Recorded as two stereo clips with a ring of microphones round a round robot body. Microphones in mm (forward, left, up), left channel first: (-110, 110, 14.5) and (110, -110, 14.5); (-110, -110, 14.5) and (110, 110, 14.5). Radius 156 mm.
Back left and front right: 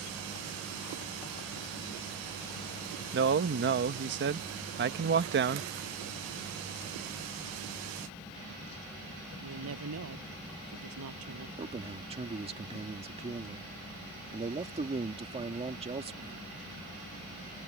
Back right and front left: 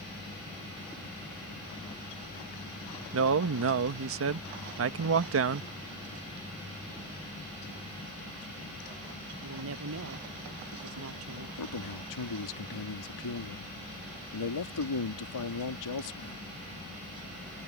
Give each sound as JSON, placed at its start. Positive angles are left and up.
{"t": 3.1, "sound": "a man speaking", "azimuth_deg": 5}
{"t": 9.4, "sound": "a woman speaking", "azimuth_deg": 0}
{"t": 11.6, "sound": "a man speaking", "azimuth_deg": -115}